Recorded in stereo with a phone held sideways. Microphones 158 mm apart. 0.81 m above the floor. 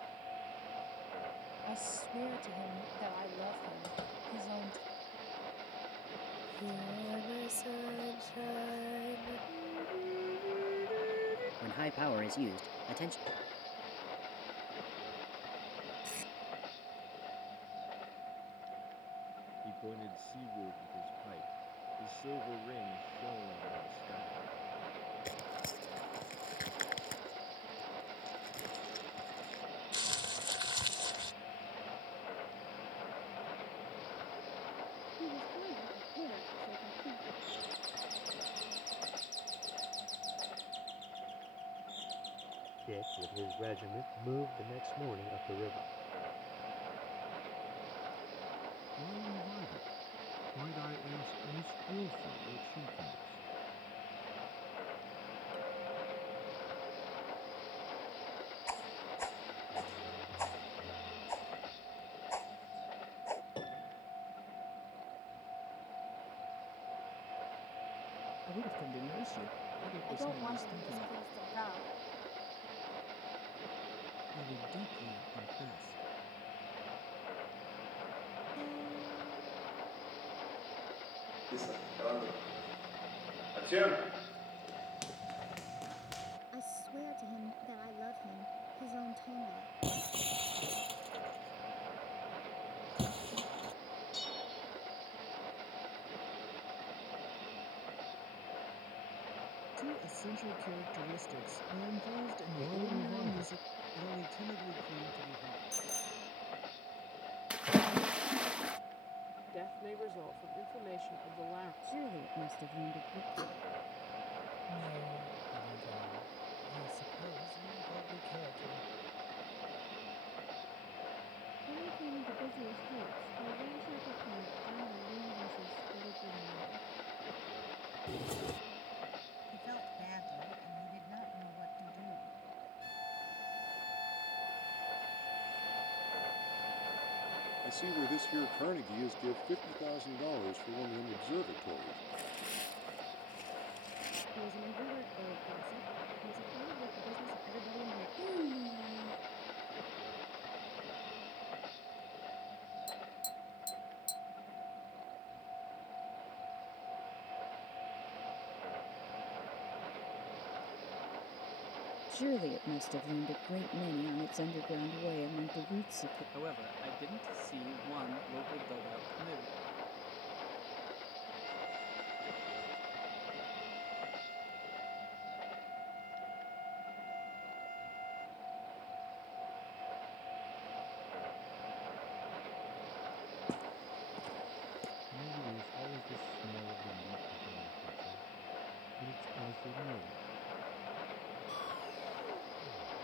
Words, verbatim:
I swear to him that I love him, his own t- You're my sunshine. When high power is used, attention. He pointed seaward with his pipe. His silver ring shone in the sky. He was going to prepare for so completely. Dick, with his regiment, moved the next morning up the river. Why invited? Might I ask Miss Wilford what she thinks? I would have come to notice you, but it was I don't want to be displeased of God. I was deeply impressed. I swear to him that I love him, his own Tonga. Two essential characteristics are involved in the ordinary music that only timidly claim to be heard. Death may result from inflammation of the larynx. Surely it must have wounded Victor. No, my darling. I suppose you hardly care to. Anything the busiest hurts, I raise up a point down the universe's spiritual mind. He felt badly, and he did not know what to do. I see where this here Carnegie has give fifty thousand dollars for one of them observatories. He was an inverted old gossip. He was acquainted with the business of everybody in the Surely it must have learned a great many on its underground way among the roots of the... However, I didn't see one local dugout canoe. Maybe there's always the smell of the meat within the picture, but it's as they know.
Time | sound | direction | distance
1.7 | a woman speaking | 60° right (ahead or behind) | ?
3.8 | a door slam | 30° left (ahead or behind) | ?
6.3 | singing | 25° right (ahead or behind) | ?
9.5 | a flute | 65° right (ahead or behind) | ?
11.6 | a man speaking | 65° left (ahead or behind) | ?
13.3 | a piano | 35° left (ahead or behind) | ?
16.0 | tape being pulled | 60° right (ahead or behind) | ?
19.6 | a man speaking | 10° left (ahead or behind) | ?
25.2 | tearing paper | 60° left (ahead or behind) | ?
29.9 | crumpling | 30° right (ahead or behind) | ?
35.2 | a woman speaking | 65° left (ahead or behind) | ?
37.4 | a doorbell | 55° right (ahead or behind) | ?
42.9 | a man speaking | 10° right (ahead or behind) | ?
49.0 | a man speaking | 10° left (ahead or behind) | ?
55.5 | a clink | 55° right (ahead or behind) | ?
58.7 | a whoosh | 15° left (ahead or behind) | ?
63.6 | a piano | 30° left (ahead or behind) | ?
68.5 | a man speaking | 20° left (ahead or behind) | ?
70.1 | a woman speaking | 25° left (ahead or behind) | ?
74.3 | a woman speaking | 70° right (ahead or behind) | ?
78.6 | a guitar | 5° left (ahead or behind) | ?
81.5 | running footsteps | 20° right (ahead or behind) | ?
86.5 | a woman speaking | 25° right (ahead or behind) | ?
89.8 | breaking glass | 35° right (ahead or behind) | ?
94.1 | a bell | centre (ahead or behind) | ?
99.8 | a woman speaking | 75° right (ahead or behind) | ?
102.6 | a man speaking | 30° right (ahead or behind) | ?
104.0 | a man speaking | 75° left (ahead or behind) | ?
105.7 | a bicycle bell | centre (ahead or behind) | ?
107.5 | a splash | 5° right (ahead or behind) | ?
109.5 | a woman speaking | centre (ahead or behind) | ?
111.8 | a woman speaking | 55° right (ahead or behind) | ?
113.3 | a microwave | 25° left (ahead or behind) | ?
114.7 | a man speaking | 45° left (ahead or behind) | ?
121.7 | a woman speaking | 55° right (ahead or behind) | ?
128.1 | a bird | 35° left (ahead or behind) | ?
129.5 | a woman speaking | 85° right | ?
132.8 | a violin | 35° right (ahead or behind) | ?
137.6 | a man speaking | 65° left (ahead or behind) | ?
142.1 | tearing paper | 55° left (ahead or behind) | ?
144.3 | a woman speaking | 90° right | ?
148.2 | a child speaking | 55° right (ahead or behind) | ?
152.9 | tapping | 30° left (ahead or behind) | ?
162.1 | a woman speaking | 50° left (ahead or behind) | ?
166.3 | a man speaking | 15° right (ahead or behind) | ?
171.4 | a trumpet | 60° right (ahead or behind) | ?
183.5 | footsteps | 15° left (ahead or behind) | ?
185.1 | a man speaking | 20° right (ahead or behind) | ?
191.5 | crushing | 50° left (ahead or behind) | ?